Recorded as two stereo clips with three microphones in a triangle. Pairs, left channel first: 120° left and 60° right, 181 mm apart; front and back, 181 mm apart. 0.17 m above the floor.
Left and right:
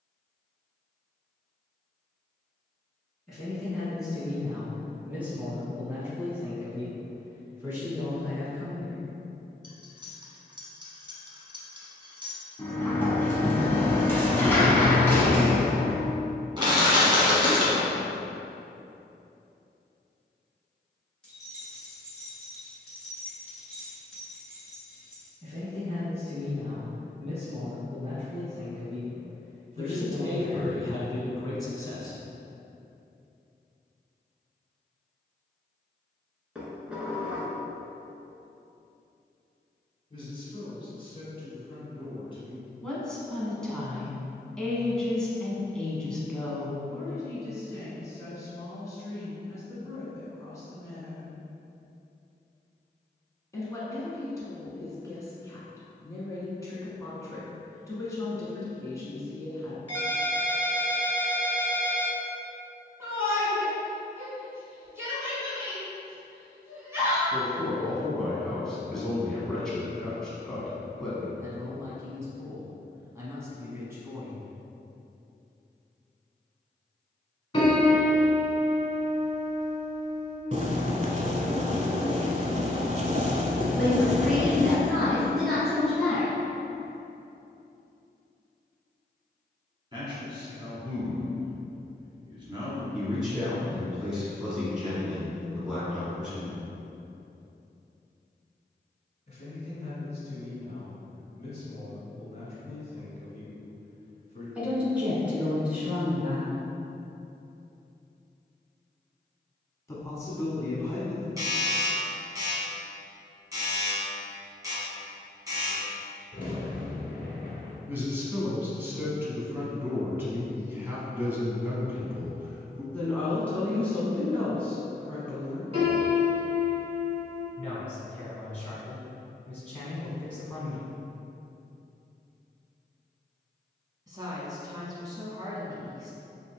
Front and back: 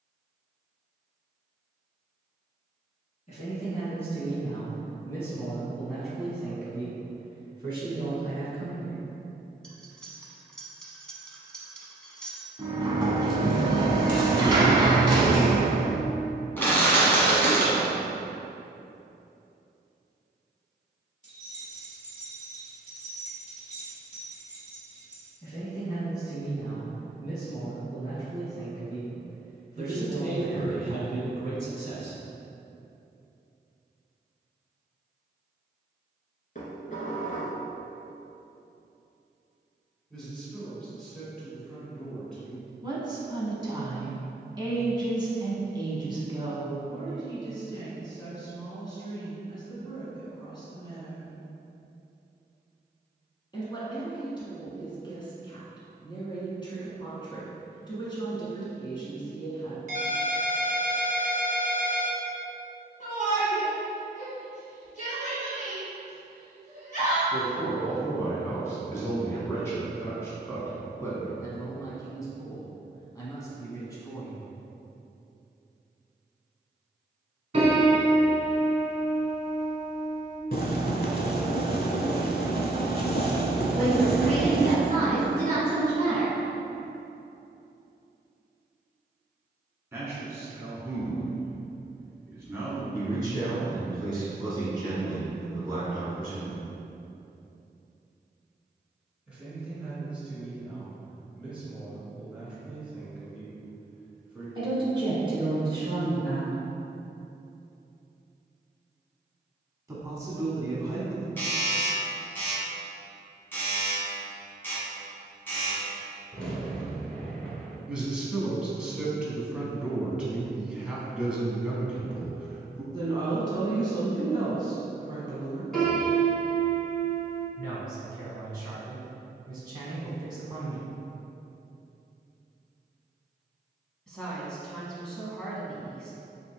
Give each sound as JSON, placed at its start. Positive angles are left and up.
{"t": 3.3, "sound": "a man speaking", "azimuth_deg": 25, "distance_m": 1.8}
{"t": 9.6, "sound": "cutlery clinking", "azimuth_deg": -80, "distance_m": 0.7}
{"t": 12.6, "sound": "a sliding door", "azimuth_deg": 180, "distance_m": 0.9}
{"t": 16.6, "sound": "crushing", "azimuth_deg": -65, "distance_m": 1.2}
{"t": 21.2, "sound": "keys jangling", "azimuth_deg": 35, "distance_m": 1.8}
{"t": 25.4, "sound": "a man speaking", "azimuth_deg": -55, "distance_m": 1.3}
{"t": 29.8, "sound": "a man speaking", "azimuth_deg": 180, "distance_m": 1.3}
{"t": 36.5, "sound": "dishes clattering", "azimuth_deg": 25, "distance_m": 1.3}
{"t": 40.1, "sound": "a man speaking", "azimuth_deg": 85, "distance_m": 2.0}
{"t": 42.8, "sound": "a woman speaking", "azimuth_deg": -160, "distance_m": 1.0}
{"t": 46.9, "sound": "a woman speaking", "azimuth_deg": 55, "distance_m": 1.9}
{"t": 53.5, "sound": "a woman speaking", "azimuth_deg": 55, "distance_m": 1.4}
{"t": 59.9, "sound": "a ringtone", "azimuth_deg": -165, "distance_m": 1.2}
{"t": 63.0, "sound": "a shout", "azimuth_deg": 10, "distance_m": 1.8}
{"t": 67.3, "sound": "a man speaking", "azimuth_deg": 40, "distance_m": 1.5}
{"t": 71.4, "sound": "a man speaking", "azimuth_deg": -20, "distance_m": 1.0}
{"t": 77.5, "sound": "a piano", "azimuth_deg": 160, "distance_m": 1.4}
{"t": 80.5, "sound": "boiling", "azimuth_deg": -15, "distance_m": 0.6}
{"t": 83.8, "sound": "a woman speaking", "azimuth_deg": -150, "distance_m": 1.7}
{"t": 89.9, "sound": "a man speaking", "azimuth_deg": -110, "distance_m": 1.8}
{"t": 92.9, "sound": "a man speaking", "azimuth_deg": -145, "distance_m": 1.5}
{"t": 99.3, "sound": "a man speaking", "azimuth_deg": 100, "distance_m": 1.6}
{"t": 104.5, "sound": "a woman speaking", "azimuth_deg": -135, "distance_m": 1.6}
{"t": 109.9, "sound": "a man speaking", "azimuth_deg": 150, "distance_m": 1.0}
{"t": 111.4, "sound": "a doorbell", "azimuth_deg": -55, "distance_m": 1.6}
{"t": 116.3, "sound": "a crack", "azimuth_deg": 85, "distance_m": 1.3}
{"t": 117.9, "sound": "a man speaking", "azimuth_deg": -105, "distance_m": 1.1}
{"t": 122.9, "sound": "a woman speaking", "azimuth_deg": -170, "distance_m": 1.2}
{"t": 125.7, "sound": "a piano", "azimuth_deg": -85, "distance_m": 1.5}
{"t": 127.6, "sound": "a man speaking", "azimuth_deg": -175, "distance_m": 1.2}
{"t": 134.1, "sound": "a woman speaking", "azimuth_deg": -80, "distance_m": 1.0}